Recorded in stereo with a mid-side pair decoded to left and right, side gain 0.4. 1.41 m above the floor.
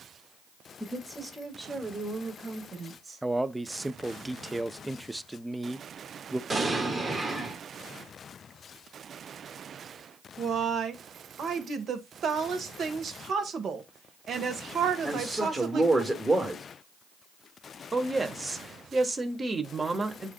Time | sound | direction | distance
0.8 | a woman speaking | straight ahead | 1.7 m
3.2 | a man speaking | 10° right | 0.5 m
6.5 | an explosion | 30° right | 2.5 m
10.4 | a woman speaking | 60° right | 1.4 m
15.0 | a man speaking | 20° right | 1.9 m
17.9 | a woman speaking | 30° right | 1.4 m